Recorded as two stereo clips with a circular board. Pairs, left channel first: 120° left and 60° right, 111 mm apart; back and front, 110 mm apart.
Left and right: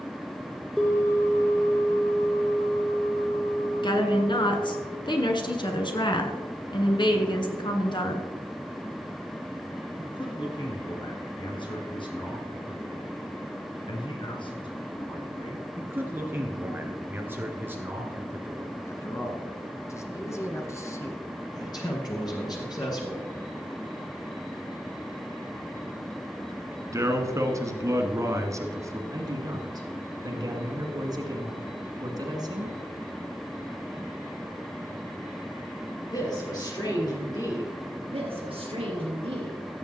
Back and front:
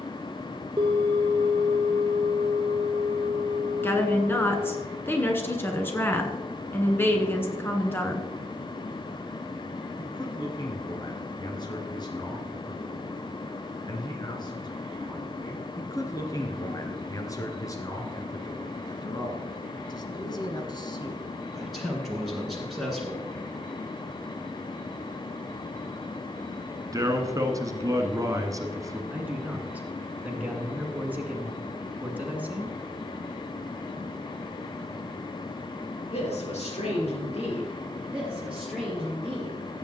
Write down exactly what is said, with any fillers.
Gathered in knots, they nursed each other's wrath, and inveighed against the commandant. But looking black, answered was not one. And he asked bluntly, the good-looking woman answered his knock at the door. After all, it is easy enough to see the attempt was unsuccessful. Darrow felt his blood rise at the foot. I do not. Then gather your words again. What did I say? This was strange indeed. This was strange indeed.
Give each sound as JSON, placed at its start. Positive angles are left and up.
{"t": 0.8, "sound": "a bell", "azimuth_deg": 35, "distance_m": 1.6}
{"t": 3.8, "sound": "a woman speaking", "azimuth_deg": 120, "distance_m": 1.7}
{"t": 10.0, "sound": "a man speaking", "azimuth_deg": 140, "distance_m": 2.0}
{"t": 15.8, "sound": "a man speaking", "azimuth_deg": -130, "distance_m": 1.7}
{"t": 18.9, "sound": "a man speaking", "azimuth_deg": 165, "distance_m": 1.4}
{"t": 21.5, "sound": "a man speaking", "azimuth_deg": 90, "distance_m": 1.8}
{"t": 26.9, "sound": "a man speaking", "azimuth_deg": -25, "distance_m": 1.3}
{"t": 29.1, "sound": "a man speaking", "azimuth_deg": -65, "distance_m": 1.8}
{"t": 36.1, "sound": "a woman speaking", "azimuth_deg": 170, "distance_m": 4.0}
{"t": 38.1, "sound": "a woman speaking", "azimuth_deg": -80, "distance_m": 2.5}